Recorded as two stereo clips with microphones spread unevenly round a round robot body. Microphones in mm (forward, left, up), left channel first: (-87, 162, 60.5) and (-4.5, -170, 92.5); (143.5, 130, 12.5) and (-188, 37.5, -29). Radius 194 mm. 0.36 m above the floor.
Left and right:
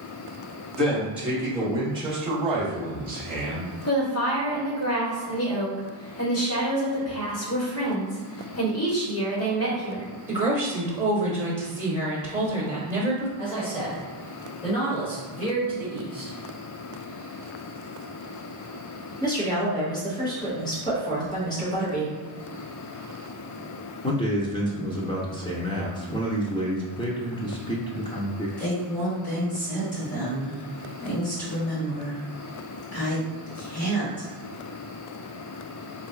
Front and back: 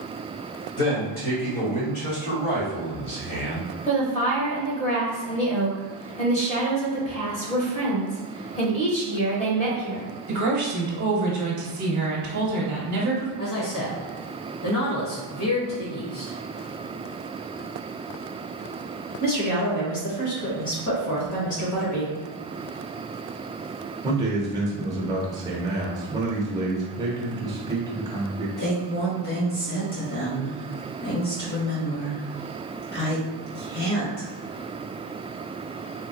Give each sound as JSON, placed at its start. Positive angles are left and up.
{"t": 0.8, "sound": "a man speaking", "azimuth_deg": 30, "distance_m": 1.4}
{"t": 3.9, "sound": "a woman speaking", "azimuth_deg": 85, "distance_m": 1.6}
{"t": 10.3, "sound": "a woman speaking", "azimuth_deg": -140, "distance_m": 1.1}
{"t": 13.4, "sound": "a man speaking", "azimuth_deg": 30, "distance_m": 1.6}
{"t": 19.2, "sound": "a woman speaking", "azimuth_deg": 35, "distance_m": 1.5}
{"t": 24.0, "sound": "a man speaking", "azimuth_deg": 150, "distance_m": 0.8}
{"t": 28.6, "sound": "a woman speaking", "azimuth_deg": 45, "distance_m": 2.0}